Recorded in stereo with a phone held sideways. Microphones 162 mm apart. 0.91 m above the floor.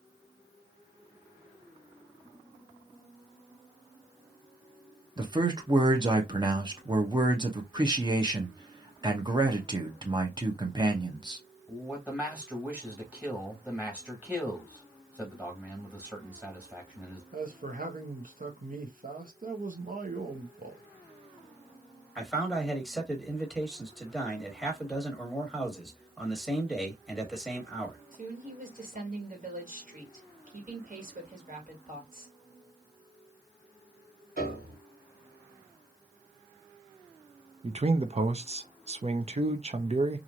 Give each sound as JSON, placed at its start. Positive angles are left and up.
{"t": 5.2, "sound": "a man speaking", "side_deg": -25, "distance_m": 0.8}
{"t": 11.7, "sound": "a man speaking", "side_deg": -10, "distance_m": 1.7}
{"t": 17.3, "sound": "a man speaking", "side_deg": -55, "distance_m": 0.9}
{"t": 22.2, "sound": "a man speaking", "side_deg": 0, "distance_m": 1.1}
{"t": 28.1, "sound": "a woman speaking", "side_deg": -55, "distance_m": 1.9}
{"t": 34.4, "sound": "a piano", "side_deg": -70, "distance_m": 1.7}
{"t": 37.6, "sound": "a man speaking", "side_deg": -40, "distance_m": 0.5}